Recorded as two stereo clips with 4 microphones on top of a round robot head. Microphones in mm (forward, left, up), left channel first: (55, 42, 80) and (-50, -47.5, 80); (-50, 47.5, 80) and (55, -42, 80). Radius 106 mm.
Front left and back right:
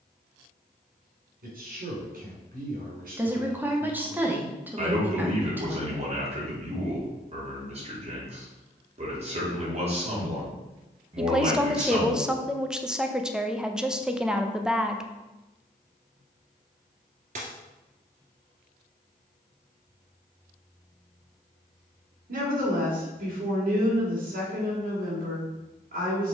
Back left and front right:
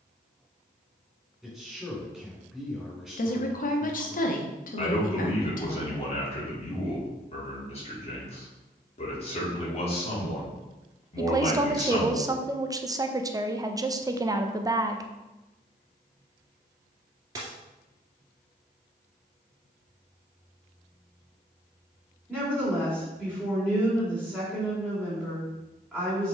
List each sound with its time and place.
1.4 s a man speaking: 130° right, 3 m
3.2 s a woman speaking: 145° left, 1.4 m
4.8 s a man speaking: straight behind, 3 m
11.2 s a woman speaking: 60° right, 0.8 m
17.4 s a dropped coin: 105° right, 1.9 m
22.3 s a woman speaking: 135° right, 2.5 m